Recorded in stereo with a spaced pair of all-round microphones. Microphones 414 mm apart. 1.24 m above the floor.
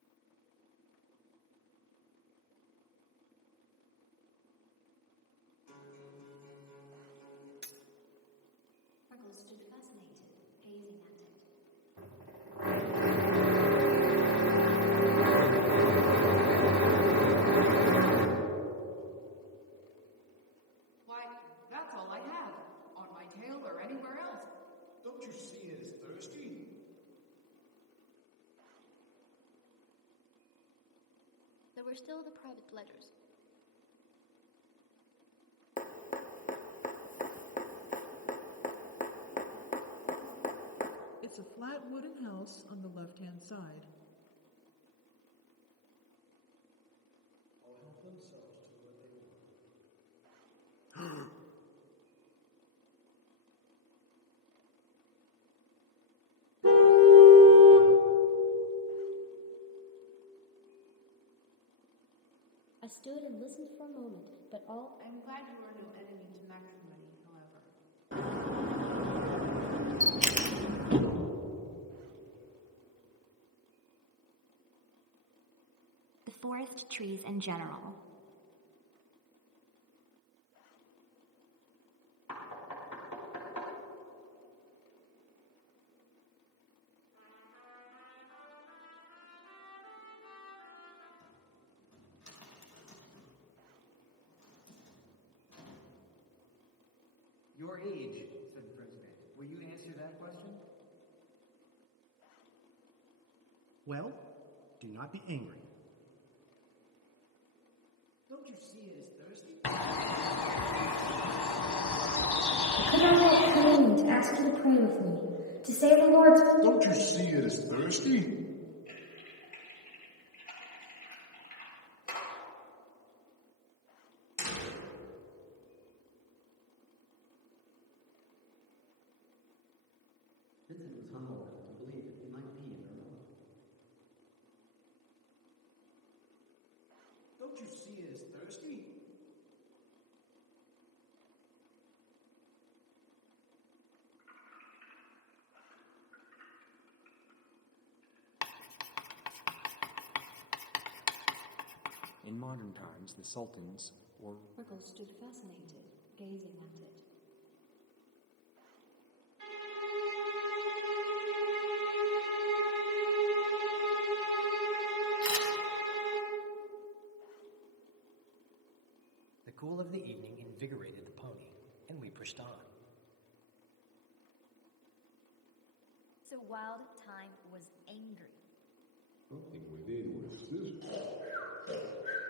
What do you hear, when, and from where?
5.7 s a guitar: 75° left (ahead or behind), 3.5 m
7.6 s a dropped coin: 25° right (ahead or behind), 0.7 m
9.1 s a woman speaking: 75° left (ahead or behind), 3.5 m
12.0 s a drill: 65° right (ahead or behind), 1.9 m
21.1 s a woman speaking: 45° right (ahead or behind), 2.5 m
25.0 s a man speaking: 50° right (ahead or behind), 4.5 m
31.8 s a woman speaking: 75° left (ahead or behind), 0.6 m
35.8 s dripping: 20° left (ahead or behind), 0.9 m
41.2 s a woman speaking: 35° left (ahead or behind), 0.7 m
47.6 s a man speaking: 25° right (ahead or behind), 5.5 m
50.9 s a gasp: 40° left (ahead or behind), 0.6 m
56.6 s a car horn: 75° right (ahead or behind), 3 m
62.8 s a woman speaking: 10° left (ahead or behind), 1.1 m
65.0 s a woman speaking: 55° right (ahead or behind), 3.5 m
68.1 s a door slam: 30° right (ahead or behind), 2 m
70.0 s a camera shutter: 20° right (ahead or behind), 1.0 m
76.3 s a woman speaking: 45° right (ahead or behind), 0.6 m
82.3 s knocking: 55° left (ahead or behind), 4.5 m
87.1 s a trumpet: 35° left (ahead or behind), 4 m
91.2 s a cupboard door: 65° left (ahead or behind), 6 m
97.5 s a man speaking: 35° left (ahead or behind), 1.8 m
103.9 s a man speaking: 40° right (ahead or behind), 0.5 m
108.3 s a man speaking: 40° right (ahead or behind), 2.0 m
109.6 s a bird: 65° left (ahead or behind), 0.7 m
112.8 s a woman speaking: 70° left (ahead or behind), 1.8 m
116.6 s a man speaking: 80° left, 1.8 m
118.9 s typing on a keyboard: 20° left (ahead or behind), 5 m
124.4 s a door slam: 75° left (ahead or behind), 5.5 m
130.7 s a man speaking: 40° right (ahead or behind), 4 m
137.4 s a man speaking: 60° left (ahead or behind), 2.5 m
144.2 s keys jangling: 45° left (ahead or behind), 5 m
148.4 s writing: 55° left (ahead or behind), 0.5 m
152.2 s a man speaking: 10° left (ahead or behind), 0.5 m
154.6 s a woman speaking: 10° right (ahead or behind), 2 m
159.4 s a violin: 45° right (ahead or behind), 2.5 m
165.2 s a camera shutter: 40° left (ahead or behind), 3.5 m
169.5 s a man speaking: 80° right, 0.7 m
176.2 s a woman speaking: 75° left (ahead or behind), 0.6 m
179.3 s a man speaking: 45° right (ahead or behind), 2.5 m
180.8 s snoring: 55° left (ahead or behind), 4 m